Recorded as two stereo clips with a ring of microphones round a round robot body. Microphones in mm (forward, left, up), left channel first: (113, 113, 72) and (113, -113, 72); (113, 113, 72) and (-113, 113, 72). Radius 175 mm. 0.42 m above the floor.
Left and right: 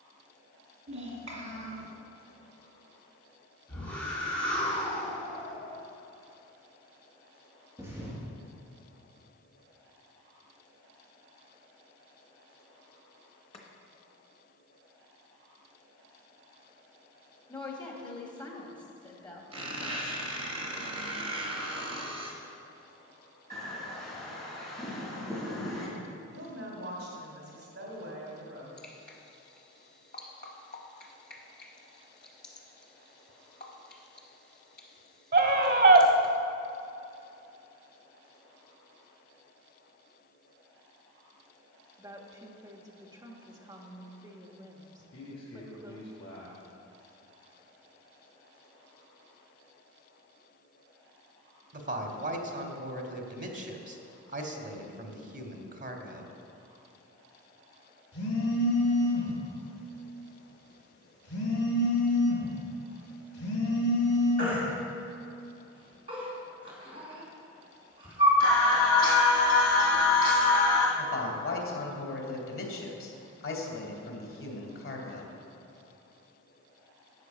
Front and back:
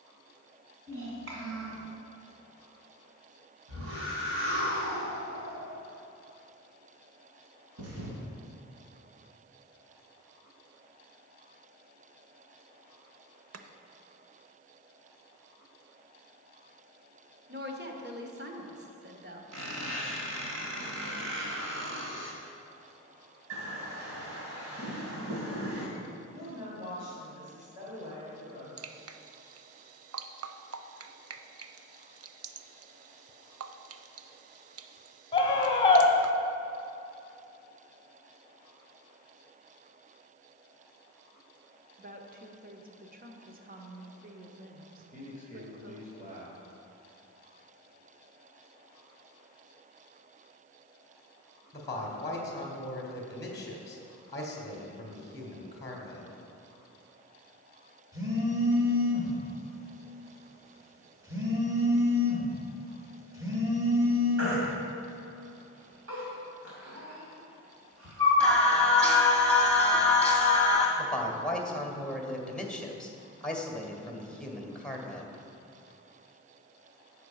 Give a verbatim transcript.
내가 Nor yet really silence, said Belle. You'll have watchmen as he sped away up the road. About two-thirds of the trunk is hung free of limbs. He escaped at least last. The five whites on board lived amidships, isolated from the human cargo. The five whites on board lived amidships, isolated from the human cargo.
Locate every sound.
0.9 s a child speaking: 140° right, 2.5 m; by 1.9 s 125° right, 1.8 m
3.7 s a whoosh: 165° left, 4 m
7.8 s a thud: 170° right, 2.5 m
13.5 s chopping: 160° left, 0.8 m
17.5 s a woman speaking: 155° left, 1.6 m
19.5 s a squeak: 130° right, 1.1 m
23.5 s a bird: 170° left, 3 m
26.3 s a woman speaking: 105° right, 3 m
28.8 s dripping: 155° left, 0.6 m
35.3 s a scream: 65° right, 1.2 m
42.0 s a woman speaking: 155° right, 1.0 m
45.0 s a man speaking: 125° left, 2 m
51.7 s a man speaking: 75° right, 1.4 m
58.1 s a phone buzzing: 105° left, 4.5 m
64.4 s a baby crying: 145° right, 2.5 m
68.4 s singing: 85° left, 3 m
71.0 s a man speaking: 85° left, 2.5 m